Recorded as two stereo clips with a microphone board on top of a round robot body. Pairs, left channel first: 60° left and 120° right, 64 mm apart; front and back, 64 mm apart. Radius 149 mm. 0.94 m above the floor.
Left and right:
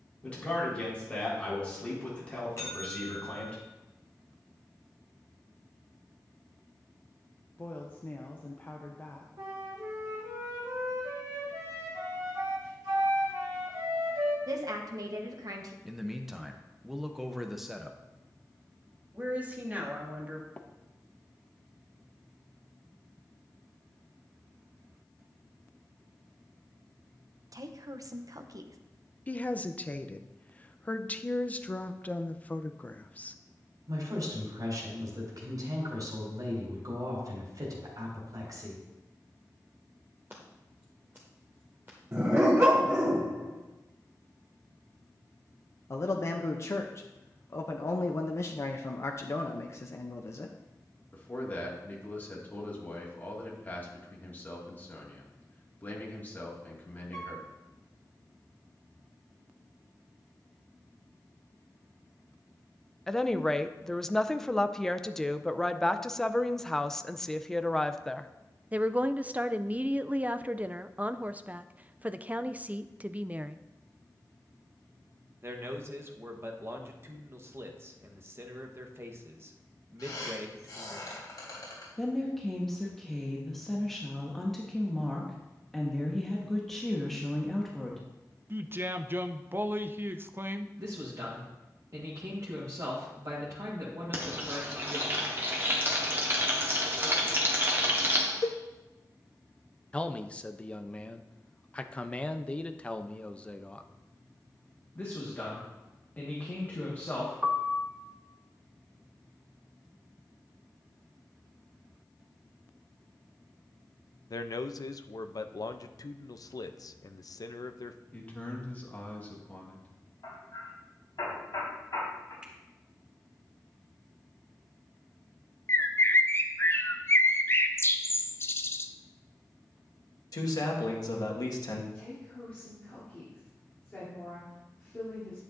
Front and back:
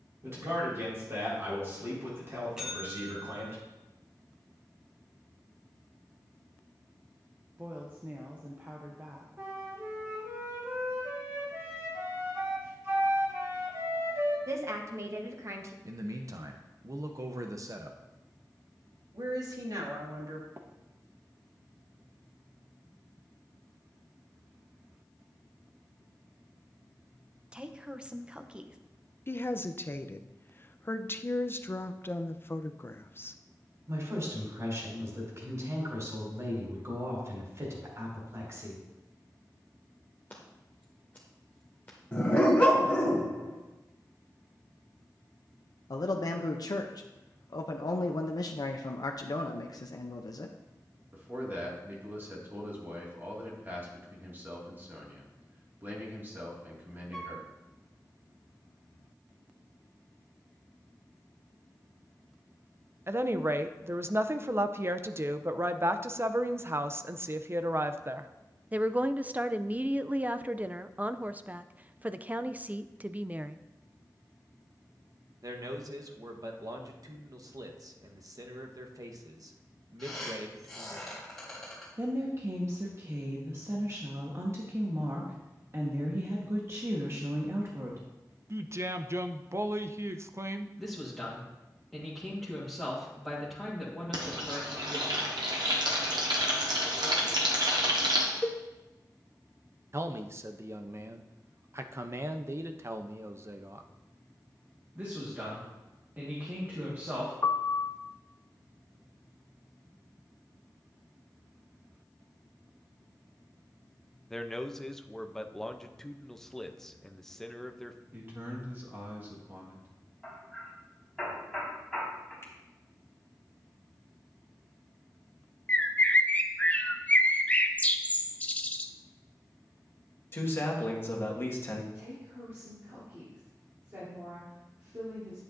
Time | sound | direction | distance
0.2 | a man speaking | 130° left | 4.5 m
2.6 | a bell | 100° left | 0.6 m
7.6 | a woman speaking | 120° left | 0.8 m
9.4 | a flute | 135° right | 2.5 m
14.5 | a woman speaking | 140° right | 1.2 m
15.8 | a man speaking | 155° left | 0.7 m
19.1 | a woman speaking | 175° left | 1.9 m
20.6 | tapping | 130° left | 0.6 m
27.5 | a woman speaking | 105° right | 0.9 m
29.3 | a woman speaking | 15° left | 0.7 m
33.9 | a woman speaking | 140° right | 3.5 m
40.3 | scissors | 55° right | 0.7 m
42.1 | a dog barking | 70° right | 2.5 m
45.9 | a man speaking | 15° left | 0.6 m
51.1 | a man speaking | 120° left | 2 m
57.1 | a flute | 85° left | 0.7 m
63.1 | a woman speaking | 140° left | 0.6 m
68.7 | a woman speaking | 150° right | 0.5 m
75.4 | a man speaking | 165° right | 1.2 m
80.0 | a squeak | 85° left | 3.5 m
82.0 | a woman speaking | 145° left | 1.3 m
88.5 | a man speaking | 160° right | 0.7 m
90.8 | a man speaking | 85° right | 1.6 m
94.1 | frying | 175° right | 1.2 m
98.4 | a cowbell | 70° left | 0.7 m
99.9 | a man speaking | 135° left | 0.6 m
105.0 | a man speaking | 120° left | 1.6 m
107.4 | a piano | 45° right | 0.7 m
114.3 | a man speaking | 85° left | 0.6 m
118.1 | a man speaking | 125° left | 1.7 m
120.2 | hammering | 85° left | 4.5 m
122.4 | a finger snap | 45° right | 2.5 m
125.7 | a bird | 50° left | 0.8 m
130.3 | a man speaking | 50° left | 1.6 m
131.9 | a woman speaking | 125° left | 3.5 m